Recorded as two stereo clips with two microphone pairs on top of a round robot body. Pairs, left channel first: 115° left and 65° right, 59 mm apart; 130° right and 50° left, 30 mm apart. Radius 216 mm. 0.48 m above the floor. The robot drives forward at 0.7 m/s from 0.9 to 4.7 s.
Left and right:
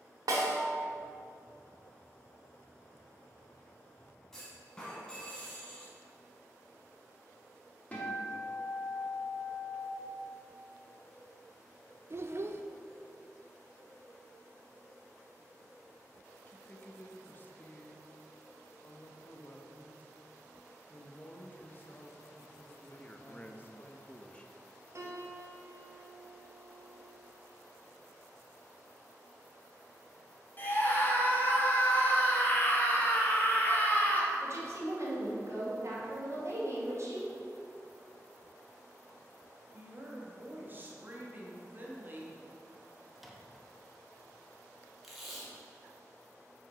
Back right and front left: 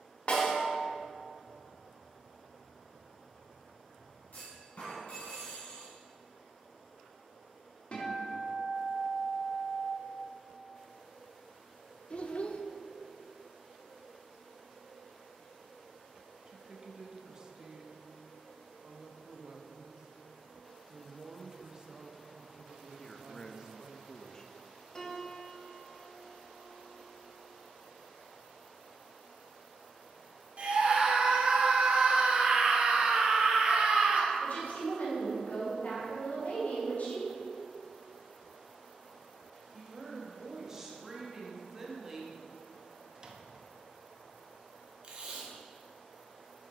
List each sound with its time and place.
0.3 s a snare drum: 80° right, 1.0 m
4.3 s a clunk: 165° right, 0.6 m; by 6.0 s 170° right, 0.8 m
7.9 s a guitar: straight behind, 2.5 m
12.1 s a child speaking: 85° right, 0.6 m
16.5 s a woman speaking: 80° left, 1.0 m
23.0 s a man speaking: 165° left, 0.8 m
24.9 s a piano: 60° right, 1.4 m
30.6 s a scream: 70° left, 1.8 m
34.4 s a woman speaking: 100° right, 2.5 m
39.7 s a woman speaking: 15° right, 1.8 m
43.1 s a microwave: 20° left, 1.2 m
45.0 s tape being pulled: 20° left, 1.9 m